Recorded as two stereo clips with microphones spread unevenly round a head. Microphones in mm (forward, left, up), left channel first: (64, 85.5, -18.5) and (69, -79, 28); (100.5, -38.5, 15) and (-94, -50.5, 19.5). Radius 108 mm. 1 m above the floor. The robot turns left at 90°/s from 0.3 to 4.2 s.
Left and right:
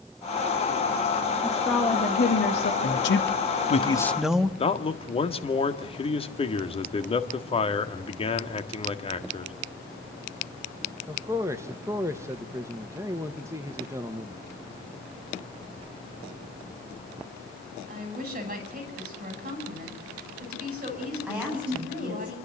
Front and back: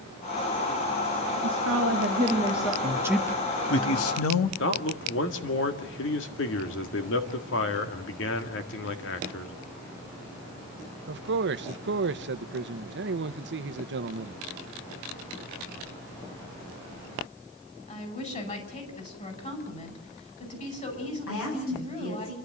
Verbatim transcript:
The straw had hidden herself. Chip with his snout. Dot looked once more at the hideous figures as they left the fire and began acting like actors. Of course, of course, said the prisoner. Anyone can see he's a gentleman. I wish I might take this for a compliment, but to be so easily I asked him. Through, I...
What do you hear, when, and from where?
1.4 s a woman speaking: 160° right, 2 m; by 2.7 s 85° left, 2 m
2.8 s a man speaking: 125° left, 1.2 m; by 4.5 s straight ahead, 1.2 m
4.6 s a man speaking: 40° left, 1.9 m
11.1 s a man speaking: 175° right, 0.9 m
17.9 s a woman speaking: 50° right, 6.5 m
21.3 s a woman speaking: 5° right, 9 m